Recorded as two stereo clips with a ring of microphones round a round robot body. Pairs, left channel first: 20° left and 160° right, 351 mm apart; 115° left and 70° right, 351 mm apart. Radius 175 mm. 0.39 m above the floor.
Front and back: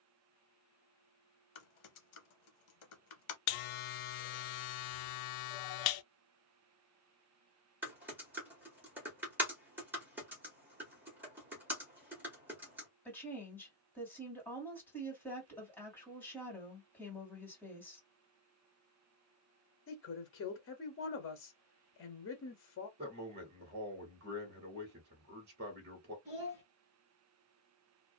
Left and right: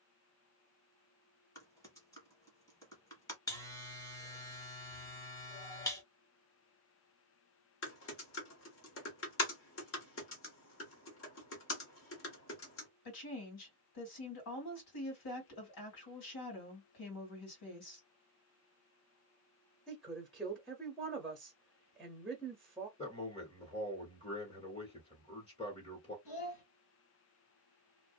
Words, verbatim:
A change that seemed almost the effect of actual shadow came over his face. "They could have killed every one of us, and ridden far—" That moment in the hall when Graham had awakened him urged Bobby to reply. Yes.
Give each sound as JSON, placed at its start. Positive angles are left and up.
{"t": 1.6, "sound": "typing on a keyboard", "azimuth_deg": 30, "distance_m": 0.9}
{"t": 3.5, "sound": "a buzzer", "azimuth_deg": 30, "distance_m": 0.5}
{"t": 7.8, "sound": "typing on a keyboard", "azimuth_deg": 120, "distance_m": 1.3}
{"t": 13.1, "sound": "a woman speaking", "azimuth_deg": 105, "distance_m": 1.8}
{"t": 19.9, "sound": "a woman speaking", "azimuth_deg": 25, "distance_m": 0.8}
{"t": 23.0, "sound": "a man speaking", "azimuth_deg": 170, "distance_m": 1.3}
{"t": 26.2, "sound": "a child speaking", "azimuth_deg": 125, "distance_m": 1.5}